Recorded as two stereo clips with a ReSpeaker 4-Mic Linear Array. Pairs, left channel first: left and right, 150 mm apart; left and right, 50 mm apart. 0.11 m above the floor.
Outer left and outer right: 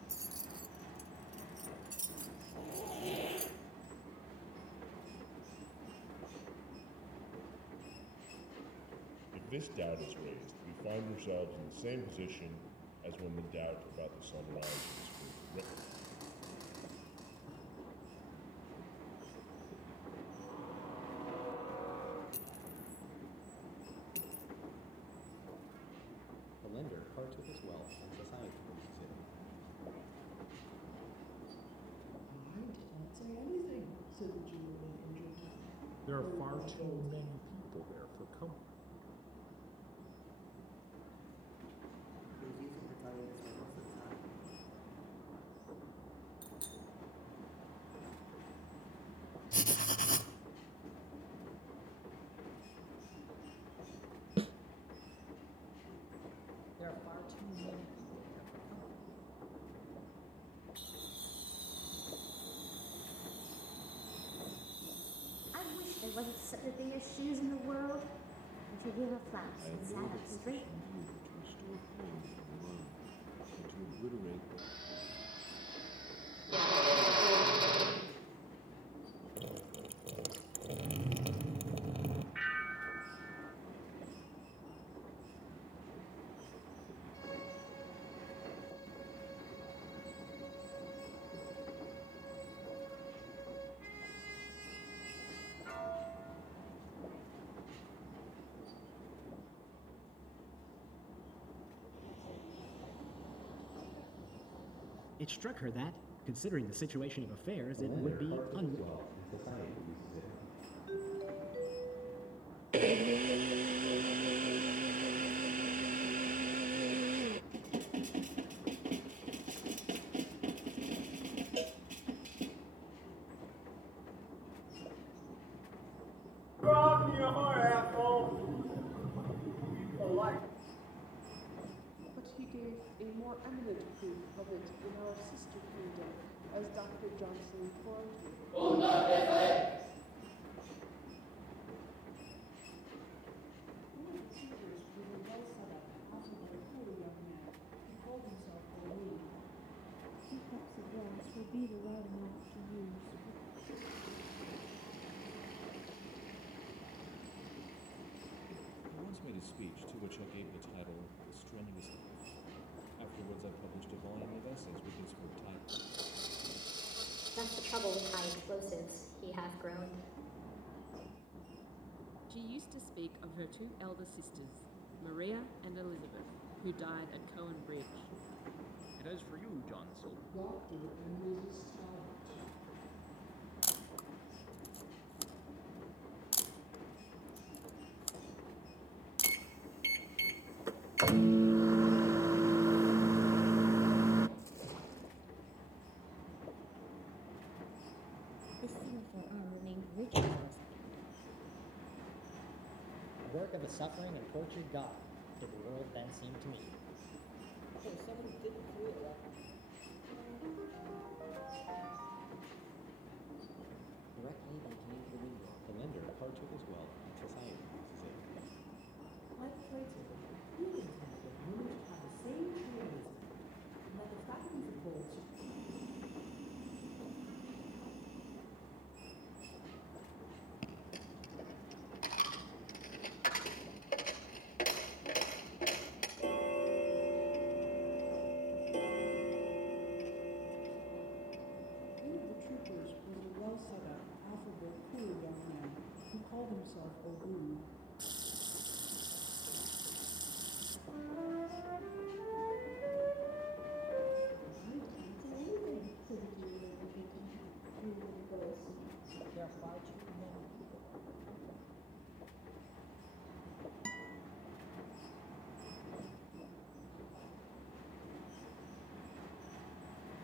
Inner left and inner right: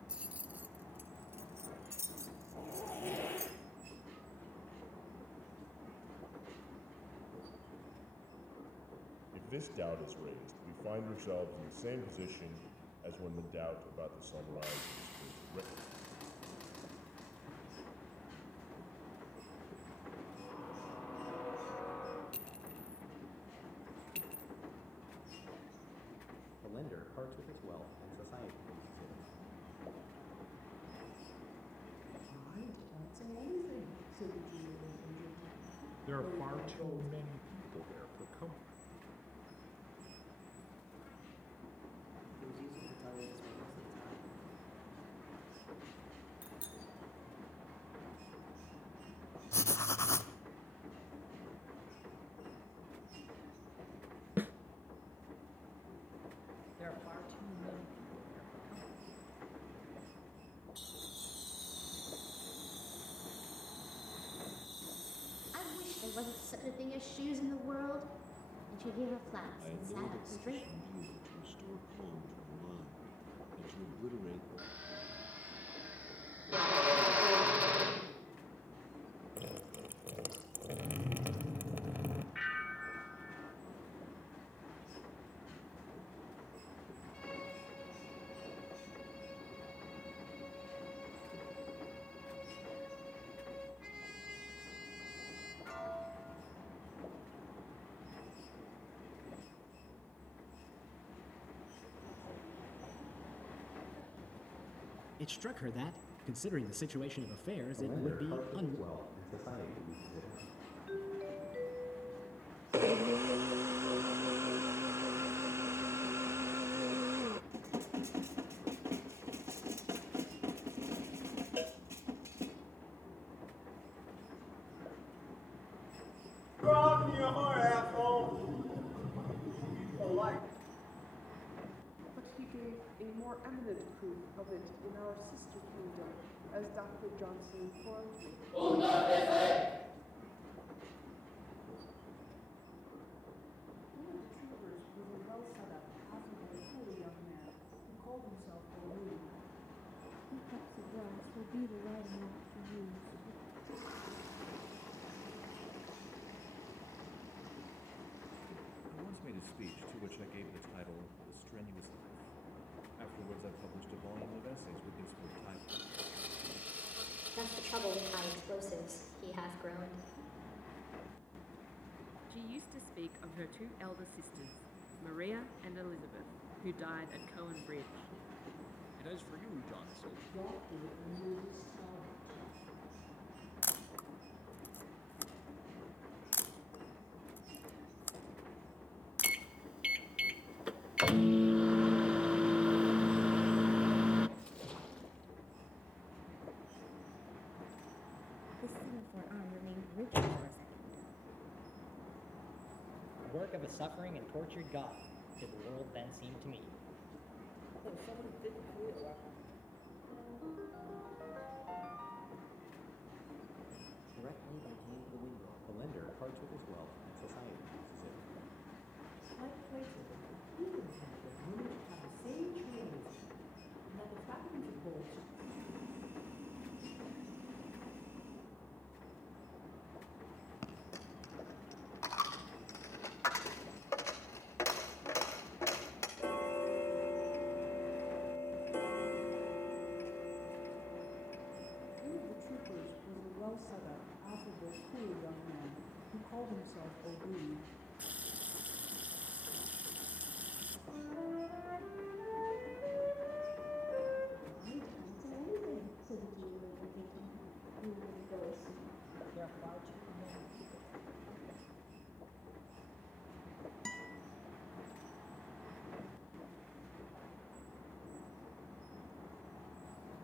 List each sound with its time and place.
0.1 s keys jangling: 20° right (ahead or behind), 1.1 m; by 3.5 s 75° right (ahead or behind), 2.5 m
2.5 s a zipper: 45° left (ahead or behind), 3.5 m
9.3 s a man speaking: 65° right (ahead or behind), 2.5 m
14.6 s frying: 25° left (ahead or behind), 8.5 m
20.3 s a squeak: 35° left (ahead or behind), 7 m
22.3 s a clink: 20° left (ahead or behind), 0.9 m
26.6 s a man speaking: 40° left (ahead or behind), 4 m
32.3 s a woman speaking: 60° left (ahead or behind), 7.5 m
36.1 s a man speaking: 30° right (ahead or behind), 1.8 m
42.4 s a man speaking: 15° left (ahead or behind), 8.5 m
46.4 s a bicycle bell: 30° right (ahead or behind), 2.5 m
49.5 s writing: 65° left (ahead or behind), 0.9 m
54.4 s a snare drum: 40° right (ahead or behind), 0.8 m
56.8 s a man speaking: 30° left (ahead or behind), 2.5 m
60.8 s laughter: 10° right (ahead or behind), 4.5 m
65.5 s a woman speaking: 15° left (ahead or behind), 6.5 m
69.6 s a man speaking: 10° right (ahead or behind), 2.5 m
74.6 s a drill: 30° right (ahead or behind), 3.5 m
79.4 s dripping: 40° right (ahead or behind), 2.5 m
82.3 s a bell: 5° right (ahead or behind), 0.5 m
87.1 s a violin: 20° left (ahead or behind), 2.5 m
93.8 s a trumpet: 10° right (ahead or behind), 4 m
95.7 s a piano: 5° left (ahead or behind), 2.5 m
101.9 s footsteps: 55° left (ahead or behind), 1.1 m; by 105.1 s 25° left (ahead or behind), 3 m
105.2 s a man speaking: 5° left (ahead or behind), 1.2 m
107.8 s a man speaking: 65° left (ahead or behind), 5 m
110.9 s a doorbell: 25° right (ahead or behind), 2 m
112.7 s a blender: 65° right (ahead or behind), 0.6 m
117.5 s dishes clattering: 60° right (ahead or behind), 1.9 m
121.6 s a cowbell: 40° right (ahead or behind), 0.9 m
126.6 s a shout: 10° right (ahead or behind), 1.2 m
132.2 s a woman speaking: 35° right (ahead or behind), 4.5 m
138.5 s a shout: 10° left (ahead or behind), 4 m
143.9 s a woman speaking: 50° left (ahead or behind), 8.5 m
150.3 s a woman speaking: 40° left (ahead or behind), 1.9 m
153.6 s a toilet flushing: 85° left, 6.5 m
158.9 s a man speaking: 40° left (ahead or behind), 3 m
165.7 s a blender: 30° right (ahead or behind), 3 m
167.4 s a woman speaking: 10° left (ahead or behind), 8 m
172.3 s a woman speaking: 35° right (ahead or behind), 1.3 m
179.0 s a man speaking: 5° left (ahead or behind), 1.3 m
180.3 s a woman speaking: 30° left (ahead or behind), 6.5 m
183.6 s a camera shutter: 40° left (ahead or behind), 0.9 m
189.2 s a microwave: 20° right (ahead or behind), 0.9 m
194.4 s a splash: 20° left (ahead or behind), 3.5 m
198.6 s a woman speaking: 40° right (ahead or behind), 2 m
200.1 s a door slam: 40° left (ahead or behind), 2.5 m
203.2 s a man speaking: 30° right (ahead or behind), 2.5 m
207.8 s a microwave: 40° left (ahead or behind), 2 m
210.1 s a ringtone: 25° right (ahead or behind), 3.5 m
214.2 s a man speaking: 35° left (ahead or behind), 5 m
215.7 s a man speaking: 50° left (ahead or behind), 3 m
219.4 s a woman speaking: 25° left (ahead or behind), 9 m
225.3 s boiling: 45° right (ahead or behind), 3 m
230.6 s a dropped coin: 65° left (ahead or behind), 2.5 m
236.2 s ticking: 50° left (ahead or behind), 2 m
242.0 s a woman speaking: 60° left (ahead or behind), 4 m
248.0 s a running tap: 30° right (ahead or behind), 0.9 m
250.9 s a flute: 10° right (ahead or behind), 8.5 m
254.5 s a woman speaking: 75° left (ahead or behind), 5 m
259.4 s a man speaking: 5° left (ahead or behind), 2.5 m
263.9 s a guitar: 5° left (ahead or behind), 0.7 m